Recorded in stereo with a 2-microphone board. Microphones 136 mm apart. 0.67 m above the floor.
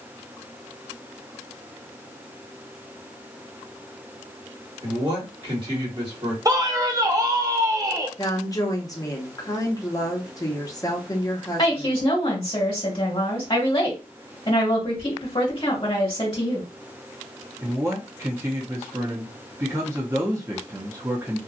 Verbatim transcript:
And what? Continued Miss Bird. Fire in the hole! John joins me in kind love to yourself and your husband. I accuse no one, sir, said Danglars. I relate, and I will repeat before the Count what I have said to you. And what, continued Miss Vernon, becomes of those victims who are con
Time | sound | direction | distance
4.8 | a man speaking | 40° right (ahead or behind) | 1.8 m
6.5 | a man speaking | 25° right (ahead or behind) | 0.7 m
8.2 | a woman speaking | 25° left (ahead or behind) | 1.0 m
11.6 | a woman speaking | 30° left (ahead or behind) | 1.3 m
17.6 | a man speaking | 20° right (ahead or behind) | 0.7 m